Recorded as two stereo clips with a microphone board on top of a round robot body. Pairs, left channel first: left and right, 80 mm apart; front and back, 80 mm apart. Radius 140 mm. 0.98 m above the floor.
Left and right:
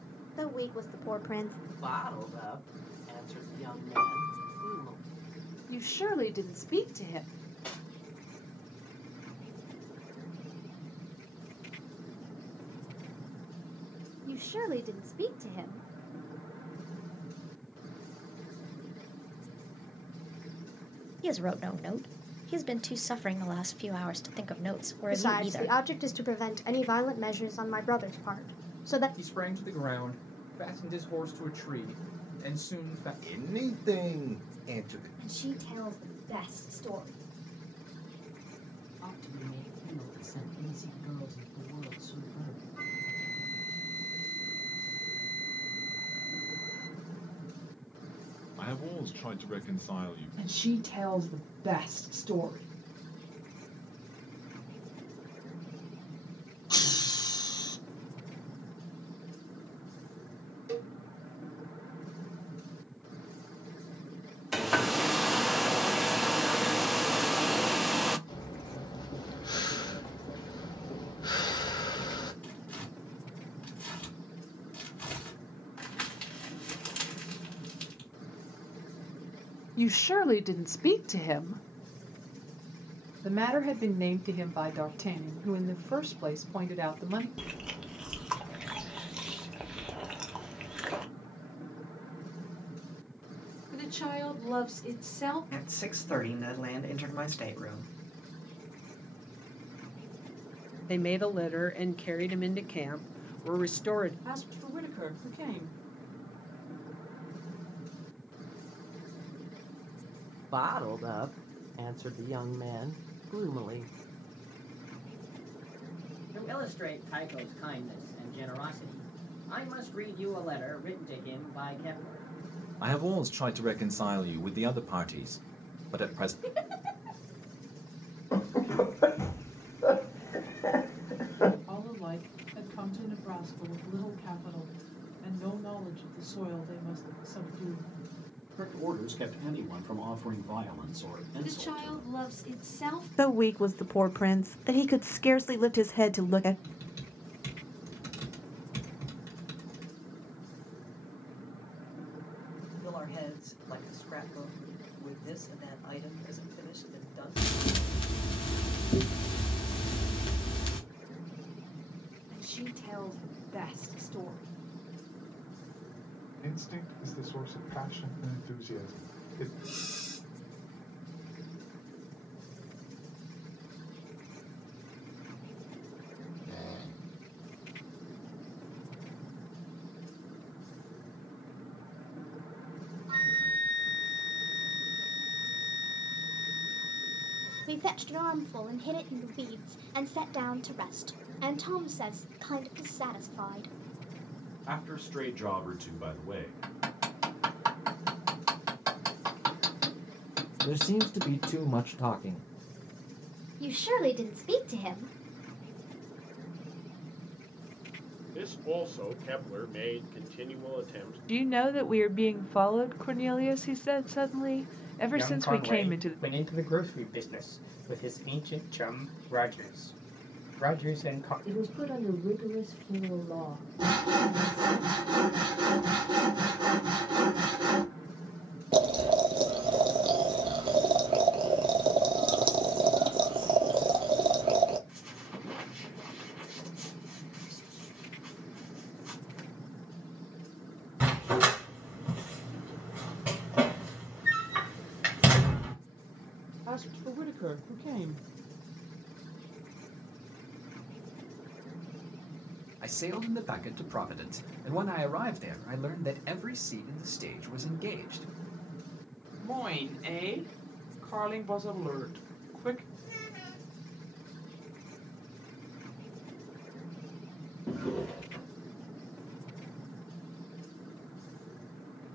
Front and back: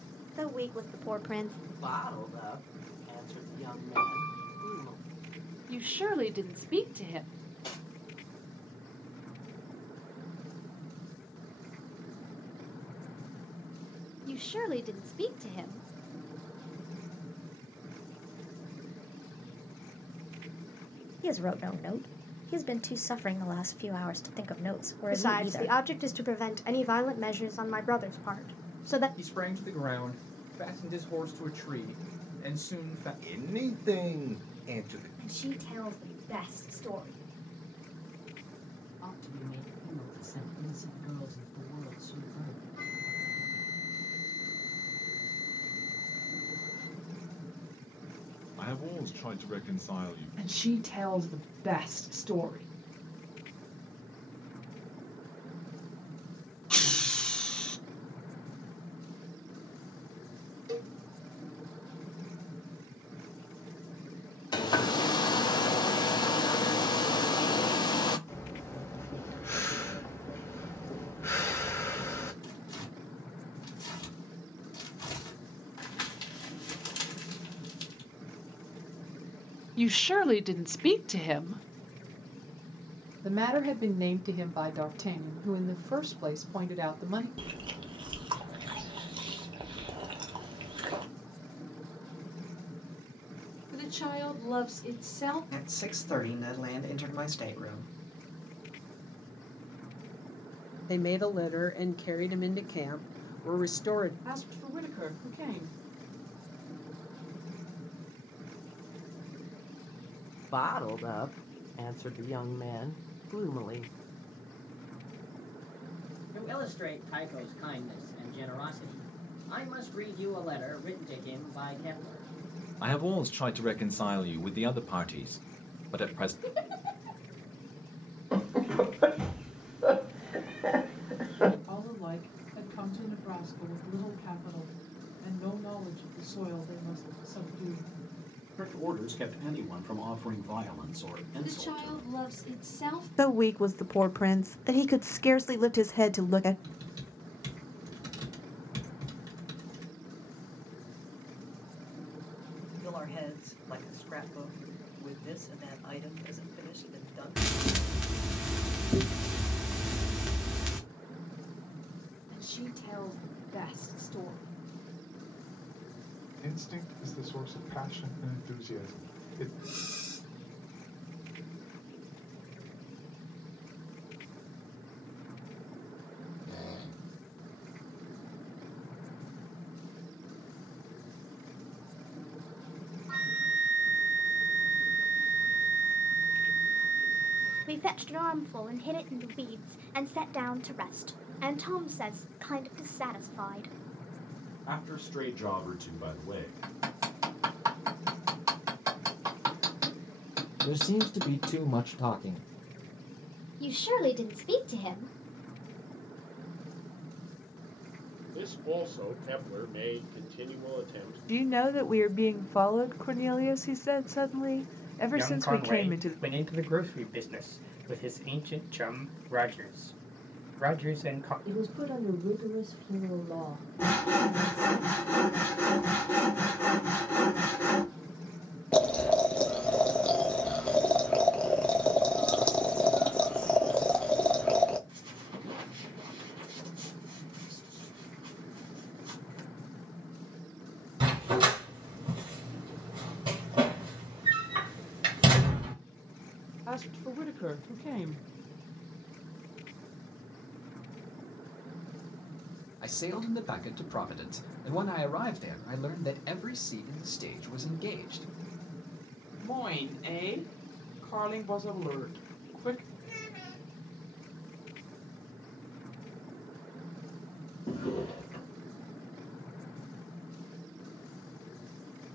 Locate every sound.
0.4 s a woman speaking: 130° left, 0.9 m; by 1.6 s 40° left, 0.5 m
1.8 s a woman speaking: 10° left, 2.5 m
4.0 s a piano: 15° left, 3 m
5.7 s a woman speaking: 120° left, 0.8 m
7.3 s cutlery clinking: 20° left, 2.5 m
14.3 s a woman speaking: 75° right, 0.5 m
21.2 s a woman speaking: straight ahead, 0.6 m
25.1 s a woman speaking: 50° left, 0.7 m
29.2 s a man speaking: 45° left, 0.8 m
33.2 s a man speaking: 130° right, 1.2 m
35.2 s a woman speaking: 110° right, 2.5 m
39.0 s a woman speaking: 50° left, 2.5 m
42.8 s a flute: 20° left, 1.8 m
48.6 s a man speaking: 35° left, 0.9 m
50.4 s a woman speaking: 100° right, 1.0 m
56.7 s laughter: 75° left, 0.9 m
60.7 s a cowbell: 145° right, 1.8 m
64.5 s a hair dryer: straight ahead, 0.6 m
68.3 s breathing: 60° left, 0.6 m
72.4 s tearing paper: 20° left, 2.5 m
75.8 s crumpling: 15° left, 2.5 m
79.8 s a woman speaking: 85° left, 0.5 m
83.2 s a woman speaking: 145° right, 1.2 m
87.4 s chewing: 170° right, 0.7 m
93.7 s a woman speaking: 10° left, 2.5 m
95.5 s a man speaking: 25° left, 1.9 m
100.9 s a woman speaking: 20° left, 0.5 m
104.2 s a woman speaking: 135° right, 1.5 m
110.5 s a woman speaking: 55° right, 0.5 m
116.3 s a man speaking: 25° left, 2 m
122.8 s a man speaking: 60° right, 1.0 m
126.4 s a giggle: 10° left, 1.1 m
128.3 s laughter: 105° left, 0.9 m
131.7 s a woman speaking: 5° left, 2.5 m
138.6 s a man speaking: 105° right, 1.8 m
141.4 s a woman speaking: 15° left, 2.5 m
143.2 s a woman speaking: 40° left, 0.5 m
146.6 s typing on a keyboard: 140° right, 1.8 m
152.7 s a man speaking: 60° left, 1.6 m
157.4 s a thud: 95° left, 0.7 m
162.3 s a woman speaking: 20° right, 1.5 m
166.4 s a man speaking: 30° left, 2.5 m
169.6 s breathing: 5° left, 2.5 m
176.5 s a squeak: 20° left, 1.4 m
183.1 s a flute: 100° right, 1.0 m
187.7 s a woman speaking: 110° right, 0.6 m
194.7 s a man speaking: 10° right, 1.7 m
196.6 s hammering: 135° right, 2 m
200.6 s a man speaking: 30° left, 0.5 m
203.6 s a woman speaking: 20° right, 1.3 m
208.3 s a man speaking: 165° right, 1.1 m
211.3 s a woman speaking: 25° left, 0.5 m
215.2 s a man speaking: 115° left, 1.0 m
221.4 s a woman speaking: 165° right, 2 m
223.8 s sawing: 65° right, 1.4 m
228.7 s boiling: 75° right, 0.6 m
234.9 s a squeak: 165° right, 1.6 m
241.0 s a dog barking: 160° right, 1.2 m
246.7 s a woman speaking: 90° right, 0.6 m
252.8 s a man speaking: 35° right, 1.2 m
259.4 s a woman speaking: 15° right, 1.6 m
263.0 s a child speaking: 40° left, 2.5 m
267.7 s a drawer: 5° left, 0.7 m